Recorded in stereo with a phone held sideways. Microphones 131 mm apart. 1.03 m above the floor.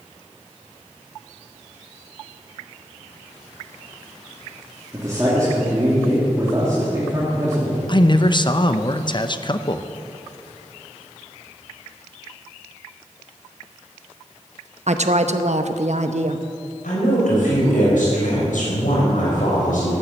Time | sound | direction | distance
4.9 | a man speaking | 25° right (ahead or behind) | 2.5 m
7.9 | a man speaking | 35° left (ahead or behind) | 0.7 m
14.9 | a woman speaking | 60° right (ahead or behind) | 0.9 m
16.8 | a woman speaking | 85° left | 6 m